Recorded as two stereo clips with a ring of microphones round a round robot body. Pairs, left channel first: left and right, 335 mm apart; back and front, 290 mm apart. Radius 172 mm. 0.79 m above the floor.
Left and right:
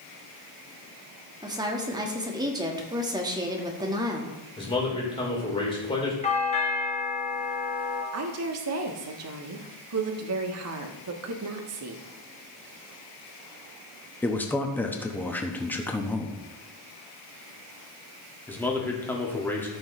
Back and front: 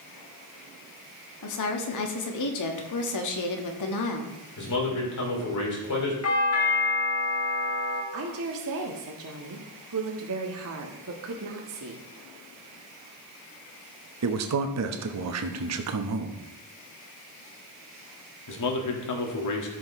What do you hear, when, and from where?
1.4 s a woman speaking: 170° right, 1.4 m
4.6 s a man speaking: 165° left, 3.5 m
6.2 s a doorbell: 160° left, 1.8 m
8.1 s a woman speaking: 45° right, 1.2 m
14.2 s a man speaking: 5° left, 1.1 m
18.5 s a man speaking: 175° left, 1.7 m